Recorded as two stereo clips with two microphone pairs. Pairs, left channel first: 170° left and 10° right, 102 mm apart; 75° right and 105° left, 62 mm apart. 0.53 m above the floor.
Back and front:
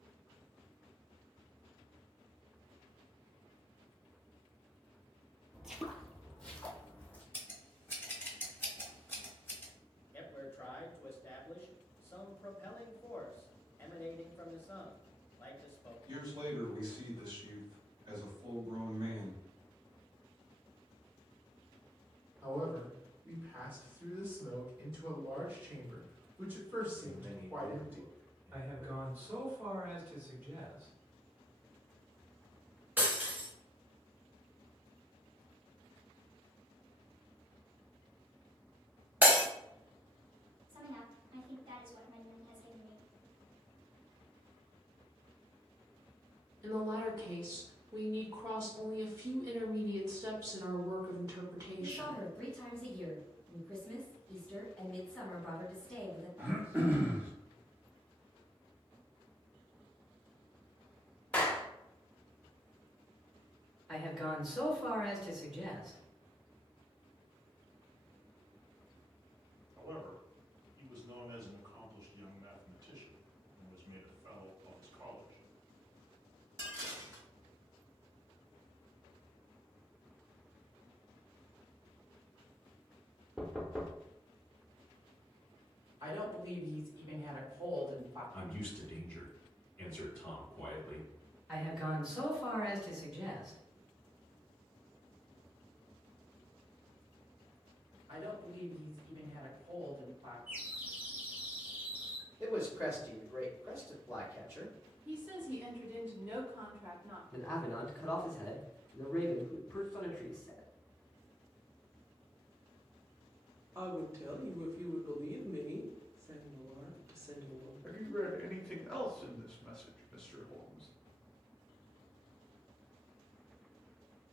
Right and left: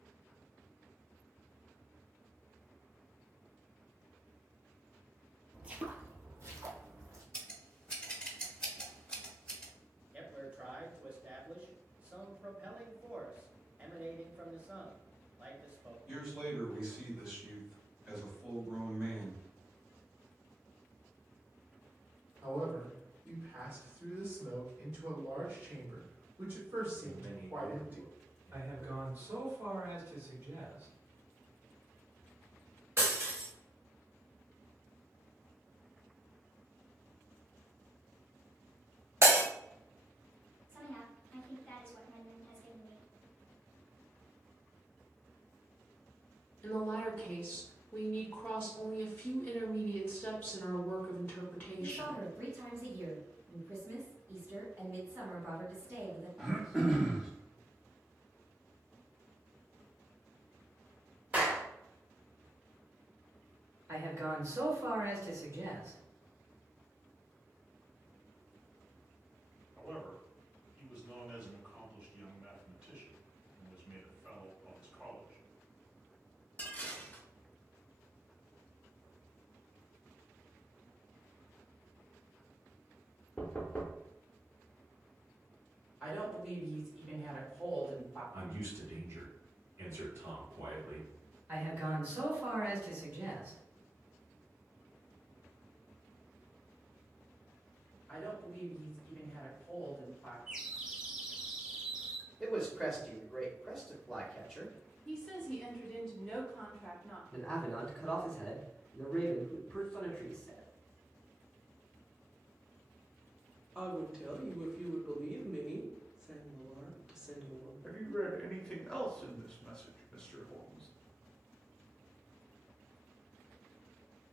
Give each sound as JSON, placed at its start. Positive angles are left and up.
{"t": 5.5, "sound": "footsteps", "azimuth_deg": 65, "distance_m": 0.5}
{"t": 7.3, "sound": "scissors", "azimuth_deg": -135, "distance_m": 0.6}
{"t": 10.1, "sound": "a man speaking", "azimuth_deg": 140, "distance_m": 0.7}
{"t": 16.1, "sound": "a man speaking", "azimuth_deg": 25, "distance_m": 1.7}
{"t": 22.4, "sound": "a man speaking", "azimuth_deg": 55, "distance_m": 1.9}
{"t": 27.0, "sound": "a man speaking", "azimuth_deg": 50, "distance_m": 1.6}
{"t": 28.5, "sound": "a man speaking", "azimuth_deg": 60, "distance_m": 1.9}
{"t": 33.0, "sound": "breaking glass", "azimuth_deg": 65, "distance_m": 1.8}
{"t": 39.2, "sound": "breaking glass", "azimuth_deg": 65, "distance_m": 1.0}
{"t": 40.7, "sound": "a woman speaking", "azimuth_deg": -10, "distance_m": 1.7}
{"t": 46.6, "sound": "a woman speaking", "azimuth_deg": -35, "distance_m": 0.8}
{"t": 51.8, "sound": "a woman speaking", "azimuth_deg": 95, "distance_m": 1.8}
{"t": 56.4, "sound": "throat clearing", "azimuth_deg": 30, "distance_m": 0.6}
{"t": 61.3, "sound": "a clap", "azimuth_deg": 125, "distance_m": 0.7}
{"t": 63.9, "sound": "a man speaking", "azimuth_deg": 80, "distance_m": 1.5}
{"t": 69.8, "sound": "a man speaking", "azimuth_deg": 35, "distance_m": 1.8}
{"t": 76.6, "sound": "dishes clattering", "azimuth_deg": -35, "distance_m": 0.5}
{"t": 83.4, "sound": "knocking", "azimuth_deg": -95, "distance_m": 0.6}
{"t": 86.0, "sound": "a woman speaking", "azimuth_deg": 25, "distance_m": 1.6}
{"t": 88.3, "sound": "a man speaking", "azimuth_deg": 105, "distance_m": 1.7}
{"t": 91.5, "sound": "a man speaking", "azimuth_deg": 75, "distance_m": 1.6}
{"t": 98.1, "sound": "a woman speaking", "azimuth_deg": -15, "distance_m": 1.4}
{"t": 100.5, "sound": "a bird", "azimuth_deg": 45, "distance_m": 0.7}
{"t": 102.4, "sound": "a man speaking", "azimuth_deg": 25, "distance_m": 1.4}
{"t": 105.0, "sound": "a woman speaking", "azimuth_deg": -20, "distance_m": 1.2}
{"t": 107.3, "sound": "a man speaking", "azimuth_deg": -120, "distance_m": 1.3}
{"t": 113.8, "sound": "a woman speaking", "azimuth_deg": 30, "distance_m": 1.1}
{"t": 117.8, "sound": "a man speaking", "azimuth_deg": -125, "distance_m": 0.8}